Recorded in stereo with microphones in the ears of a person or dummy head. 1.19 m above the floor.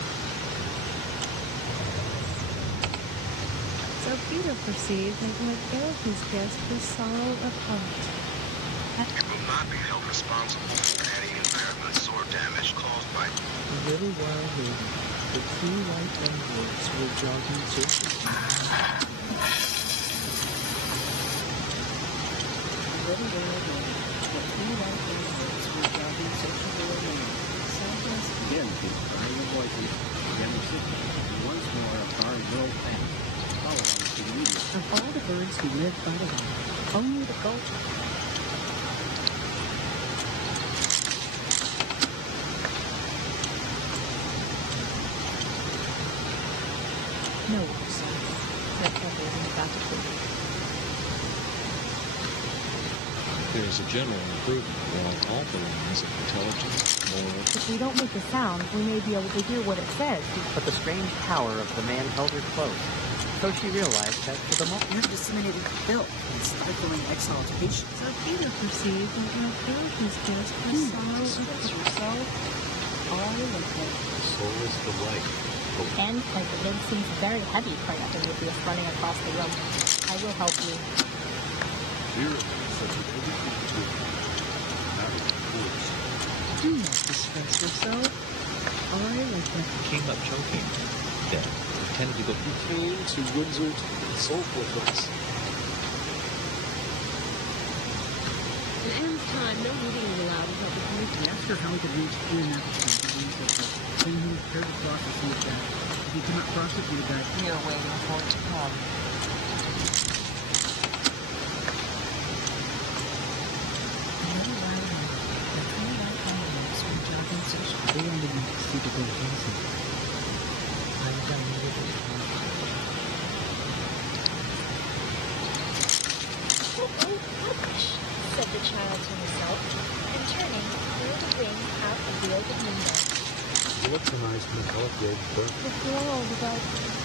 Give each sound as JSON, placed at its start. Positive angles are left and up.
{"t": 1.7, "sound": "breathing", "side_deg": 60}
{"t": 4.0, "sound": "a woman speaking", "side_deg": -45}
{"t": 9.2, "sound": "a man speaking", "side_deg": -60}
{"t": 13.7, "sound": "a woman speaking", "side_deg": -60}
{"t": 18.2, "sound": "a running tap", "side_deg": 80}
{"t": 22.9, "sound": "a woman speaking", "side_deg": 45}
{"t": 28.4, "sound": "a man speaking", "side_deg": 80}
{"t": 34.7, "sound": "a woman speaking", "side_deg": -50}
{"t": 47.5, "sound": "a woman speaking", "side_deg": -45}
{"t": 53.5, "sound": "a man speaking", "side_deg": 45}
{"t": 57.5, "sound": "a woman speaking", "side_deg": 10}
{"t": 60.6, "sound": "a man speaking", "side_deg": -10}
{"t": 64.9, "sound": "a man speaking", "side_deg": 60}
{"t": 68.0, "sound": "a woman speaking", "side_deg": 70}
{"t": 70.7, "sound": "a woman speaking", "side_deg": 35}
{"t": 74.1, "sound": "a man speaking", "side_deg": 10}
{"t": 76.0, "sound": "a woman speaking", "side_deg": -20}
{"t": 82.2, "sound": "a man speaking", "side_deg": 50}
{"t": 86.6, "sound": "a woman speaking", "side_deg": -50}
{"t": 89.8, "sound": "a man speaking", "side_deg": -40}
{"t": 92.4, "sound": "a man speaking", "side_deg": 25}
{"t": 98.8, "sound": "a woman speaking", "side_deg": 55}
{"t": 101.2, "sound": "a man speaking", "side_deg": 75}
{"t": 107.3, "sound": "a woman speaking", "side_deg": -20}
{"t": 114.2, "sound": "a woman speaking", "side_deg": 80}
{"t": 117.8, "sound": "a man speaking", "side_deg": -30}
{"t": 121.0, "sound": "a man speaking", "side_deg": -75}
{"t": 126.8, "sound": "a woman speaking", "side_deg": 55}
{"t": 133.8, "sound": "a man speaking", "side_deg": 70}
{"t": 135.6, "sound": "a woman speaking", "side_deg": 15}